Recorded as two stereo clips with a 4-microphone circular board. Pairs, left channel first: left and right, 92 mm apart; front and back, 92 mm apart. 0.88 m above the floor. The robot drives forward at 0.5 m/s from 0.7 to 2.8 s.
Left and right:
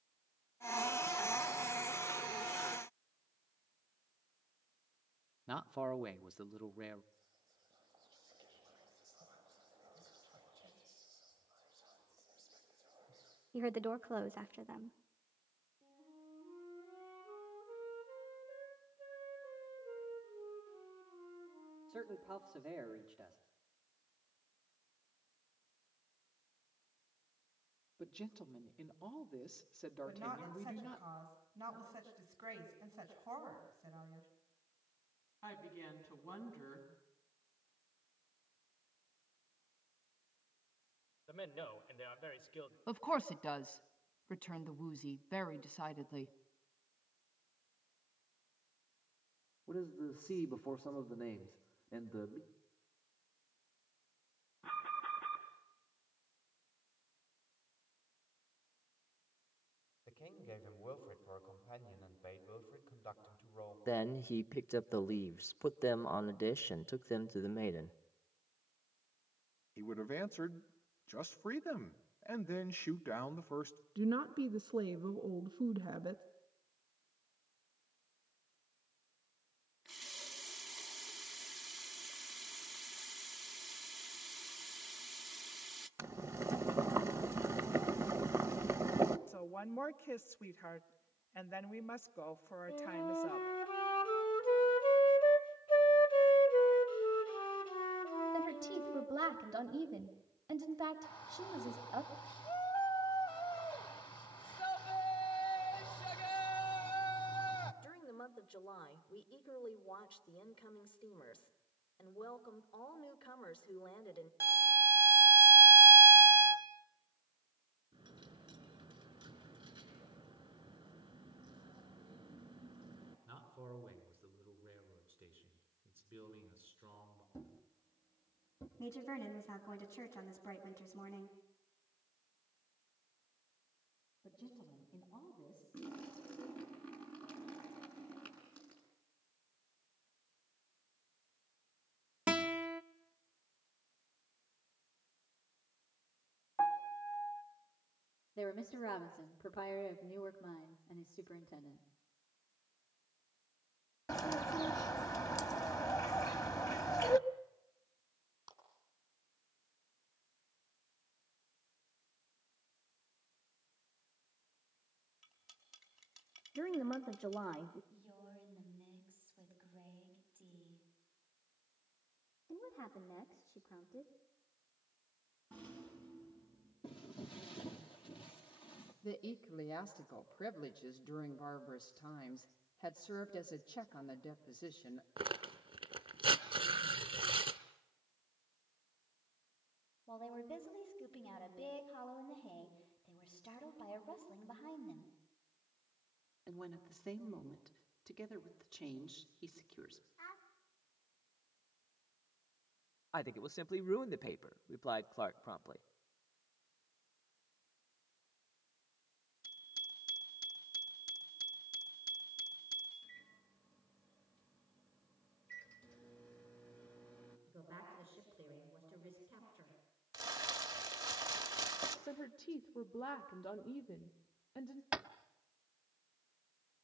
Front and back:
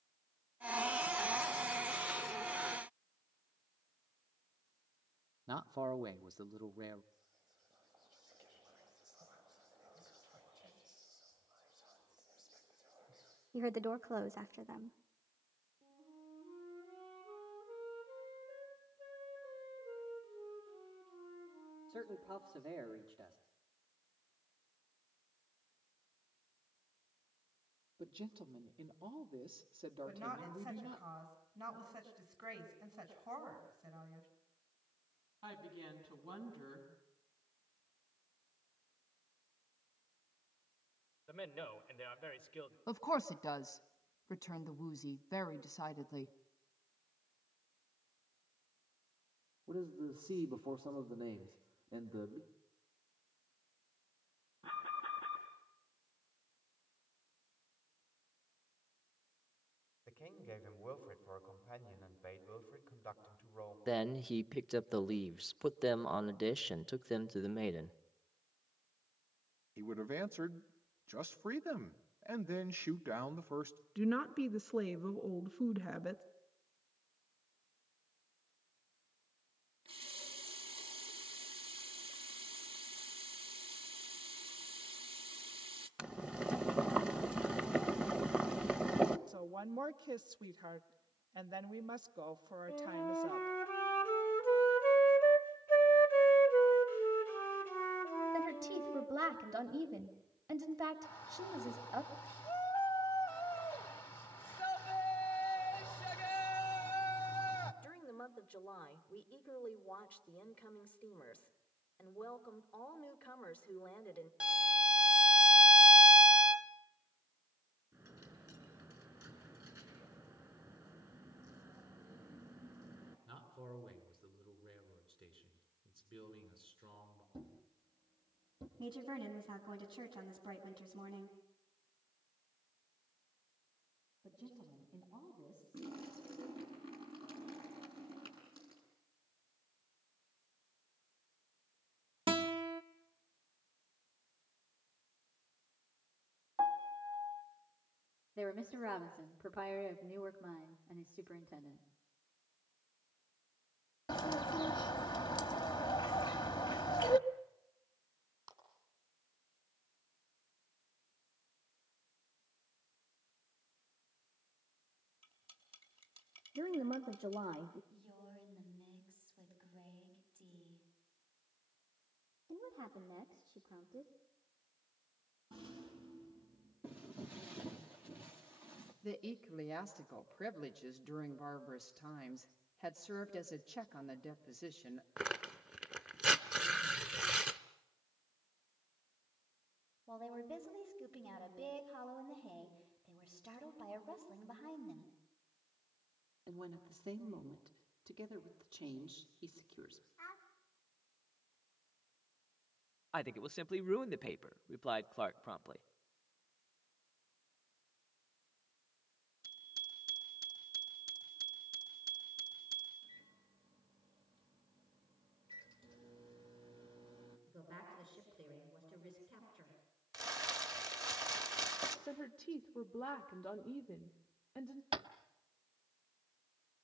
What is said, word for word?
Not far away was the little railroad. He heard the door close after them. Certain puffs of air reached us. But gentlemen, in all this, said D'Artagnan, but not in such a not... cause, not with such disgrace and such horror, said Alyosha. I began to wonder. The men know, and they are very skilled. Of course it does, returned the Woozy very decidedly. What is the C before some of the names? And the... The king gave him Wilfrid for a companion and bade Wilfrid conduct him to Rome. Then he picked up the leaves, put them on a dish, and took them to the maiden. He would have answered, just free them, and then shoot down the first. Do not be the slave of old food habits. So one more kiss, sweetheart, and then we must go, for our time is up. And her teeth were black and uneven, and in fact, she was as up. During the month of July, we eagerly watched the incoming steamers and welcomed all newcomers who landed in. Not far away was the little railroad station, its building a strong... Major Vernon was not going to church on this bright winter's morning. But gentlemen, in all this... They were Mister Robinson, proprietor of Newark Mine, and his superintendent. During the month of July, you're in the mix with Greg D. And what happened next? She prompted. The ecclesiastical privileges during barbarous times had served as a check on the deposition. While they were busily scooping out a big hollow in the hay, they were startled by a rustling behind them. And when at the same moment, together with the change, he secures it. I think it will simply ruin the paper, replied Clark promptly. Go back to the ship clearing was to risk capture. But her teeth were black and uneven, and in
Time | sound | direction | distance
5.5 | a man speaking | 170° right | 0.7 m
7.1 | whispering | 140° right | 6 m
13.5 | a woman speaking | 145° right | 0.9 m
15.8 | a flute | 160° right | 9.5 m
21.9 | a man speaking | 170° right | 2 m
28.0 | a woman speaking | 170° left | 2.0 m
30.1 | a woman speaking | 145° right | 5.5 m
35.4 | a woman speaking | 150° left | 8 m
41.3 | a man speaking | 75° left | 2.5 m
42.9 | a woman speaking | 25° left | 1.0 m
49.7 | a man speaking | 160° left | 1.7 m
54.6 | an alarm | 170° left | 5 m
60.1 | a man speaking | 70° left | 4 m
63.9 | a man speaking | 95° left | 0.7 m
69.8 | a man speaking | 135° left | 0.8 m
74.0 | a woman speaking | 95° right | 1.1 m
79.8 | a running tap | straight behind | 1.2 m
86.0 | boiling | 110° right | 1.0 m
89.3 | a woman speaking | 150° left | 1.1 m
92.7 | a flute | 65° left | 2 m
98.3 | a woman speaking | 135° right | 2.5 m
101.0 | a shout | 65° left | 2.5 m
107.8 | a woman speaking | 75° left | 2.5 m
114.4 | a violin | 115° right | 0.7 m
117.9 | a dropped coin | 125° right | 4.5 m
123.3 | a man speaking | 155° right | 8.5 m
127.3 | a thud | 145° left | 5 m
128.8 | a woman speaking | 150° left | 6.5 m
134.2 | a woman speaking | 130° left | 7.5 m
135.7 | a splash | 165° left | 8.5 m
142.3 | a guitar | 165° right | 1.8 m
146.6 | a piano | 150° left | 1.8 m
148.4 | a woman speaking | 105° left | 2.0 m
154.1 | a bird | 40° left | 0.9 m
158.5 | a clap | 130° right | 6.5 m
165.2 | cutlery clinking | 175° right | 4 m
166.6 | a woman speaking | 170° left | 1.5 m
167.9 | a woman speaking | 160° right | 7 m
172.5 | a woman speaking | 145° left | 2.5 m
175.5 | a rattle | 165° left | 7.5 m
176.8 | footsteps | 110° left | 4.5 m
179.0 | a woman speaking | 95° left | 1.3 m
185.2 | tearing paper | 100° right | 1.2 m
190.1 | a woman speaking | 115° left | 5.5 m
196.5 | a woman speaking | 175° left | 2.5 m
200.2 | a child speaking | 55° left | 2.5 m
203.1 | a man speaking | 80° left | 0.5 m
209.4 | a bicycle bell | 135° left | 8.5 m
213.0 | a microwave | 165° left | 3 m
217.5 | a woman speaking | 155° right | 9.5 m
220.1 | crumpling | 135° right | 1.9 m
222.1 | a woman speaking | 75° left | 1.7 m
224.9 | tapping | 170° right | 0.9 m